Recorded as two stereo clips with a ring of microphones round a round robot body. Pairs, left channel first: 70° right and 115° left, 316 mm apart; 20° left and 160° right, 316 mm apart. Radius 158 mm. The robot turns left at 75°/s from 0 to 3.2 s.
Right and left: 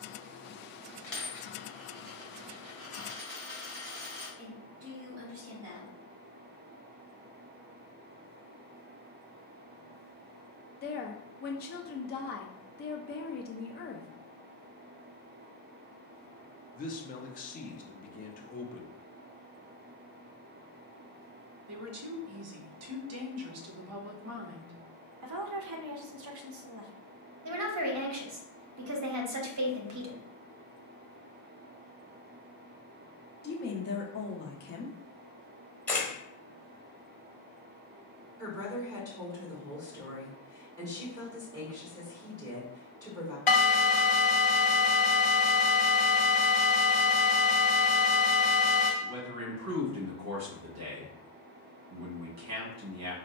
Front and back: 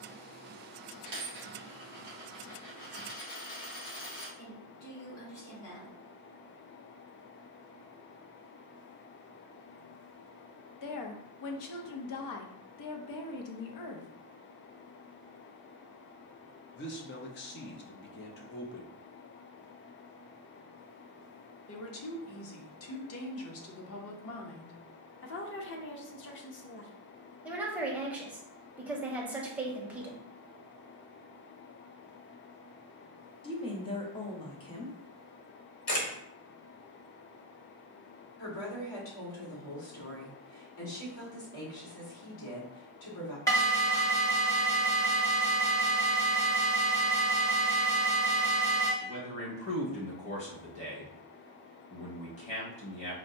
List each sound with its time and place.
1.0 s a dropped coin: 150° right, 1.9 m; by 4.3 s 50° left, 1.9 m
4.4 s a woman speaking: 65° left, 1.2 m
10.8 s a woman speaking: 5° right, 0.6 m
16.8 s a man speaking: 15° right, 0.5 m
21.7 s a woman speaking: 70° left, 0.7 m
25.2 s a woman speaking: 75° left, 0.6 m
27.4 s a woman speaking: 120° left, 0.6 m
33.4 s a woman speaking: 40° right, 0.6 m
35.9 s a camera shutter: 15° left, 1.4 m
38.4 s a woman speaking: 35° left, 1.8 m
43.5 s an alarm: 45° right, 1.5 m
49.0 s a man speaking: 85° left, 1.1 m